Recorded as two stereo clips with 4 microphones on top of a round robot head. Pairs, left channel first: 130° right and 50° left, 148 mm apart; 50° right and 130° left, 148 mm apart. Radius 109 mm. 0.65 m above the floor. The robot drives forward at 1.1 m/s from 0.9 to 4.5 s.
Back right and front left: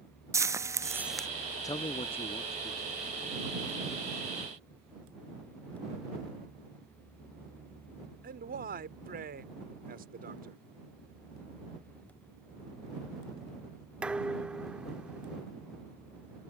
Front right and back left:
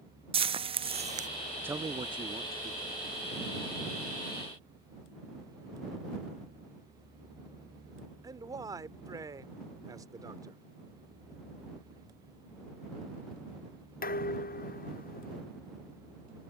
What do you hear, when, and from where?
0.3 s frying: 110° left; by 1.3 s 145° left
1.6 s a man speaking: 165° right; by 3.1 s straight behind
8.2 s a man speaking: 65° left
14.0 s dishes clattering: 35° right